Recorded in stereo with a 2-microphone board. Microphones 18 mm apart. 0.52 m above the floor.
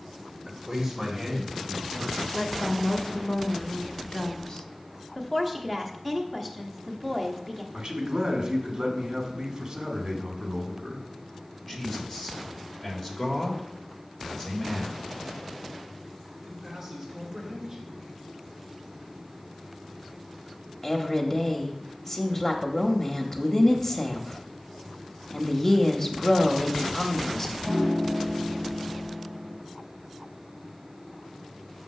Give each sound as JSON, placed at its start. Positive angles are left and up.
{"t": 0.5, "sound": "a man speaking", "side_deg": -30, "distance_m": 2.5}
{"t": 2.3, "sound": "a woman speaking", "side_deg": 45, "distance_m": 0.8}
{"t": 5.2, "sound": "a woman speaking", "side_deg": 10, "distance_m": 1.0}
{"t": 7.7, "sound": "a man speaking", "side_deg": -45, "distance_m": 1.7}
{"t": 11.7, "sound": "a man speaking", "side_deg": 10, "distance_m": 2.0}
{"t": 16.4, "sound": "a man speaking", "side_deg": -25, "distance_m": 2.0}
{"t": 20.8, "sound": "a woman speaking", "side_deg": 25, "distance_m": 0.8}
{"t": 27.6, "sound": "a piano", "side_deg": -45, "distance_m": 0.9}